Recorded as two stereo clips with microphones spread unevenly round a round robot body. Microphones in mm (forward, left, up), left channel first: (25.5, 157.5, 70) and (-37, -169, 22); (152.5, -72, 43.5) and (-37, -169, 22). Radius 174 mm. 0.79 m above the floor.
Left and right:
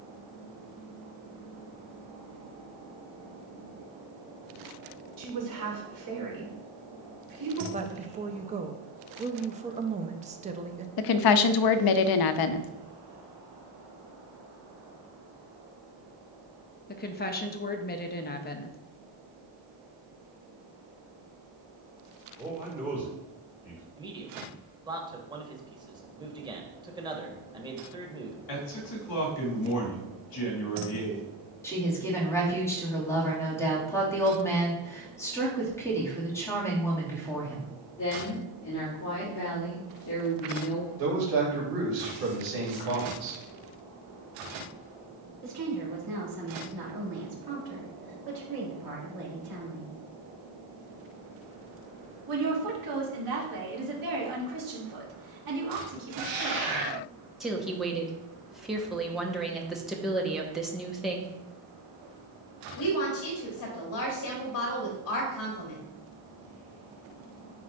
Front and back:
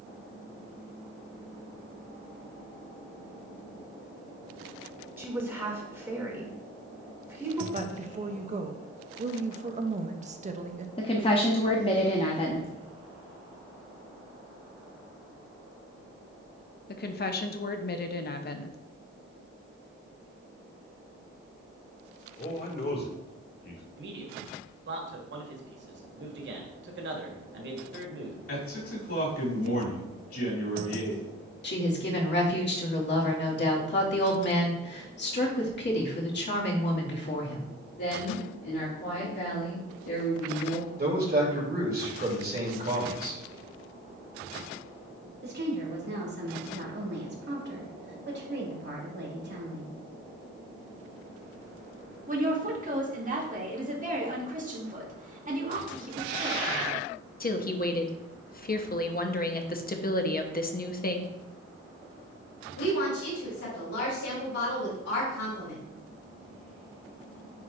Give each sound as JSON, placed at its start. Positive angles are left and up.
{"t": 5.2, "sound": "a woman speaking", "azimuth_deg": -75, "distance_m": 2.5}
{"t": 7.7, "sound": "a woman speaking", "azimuth_deg": -145, "distance_m": 0.7}
{"t": 11.0, "sound": "a woman speaking", "azimuth_deg": 95, "distance_m": 0.6}
{"t": 16.9, "sound": "a woman speaking", "azimuth_deg": 20, "distance_m": 0.7}
{"t": 22.4, "sound": "a man speaking", "azimuth_deg": -20, "distance_m": 2.0}
{"t": 24.0, "sound": "a man speaking", "azimuth_deg": -170, "distance_m": 1.2}
{"t": 28.5, "sound": "a man speaking", "azimuth_deg": 50, "distance_m": 2.5}
{"t": 31.6, "sound": "a woman speaking", "azimuth_deg": -5, "distance_m": 1.9}
{"t": 38.0, "sound": "a woman speaking", "azimuth_deg": 25, "distance_m": 2.0}
{"t": 41.0, "sound": "a man speaking", "azimuth_deg": -110, "distance_m": 3.5}
{"t": 45.4, "sound": "a woman speaking", "azimuth_deg": -120, "distance_m": 3.0}
{"t": 52.3, "sound": "a woman speaking", "azimuth_deg": -105, "distance_m": 2.5}
{"t": 57.4, "sound": "a woman speaking", "azimuth_deg": -20, "distance_m": 1.0}
{"t": 62.8, "sound": "a woman speaking", "azimuth_deg": 40, "distance_m": 3.0}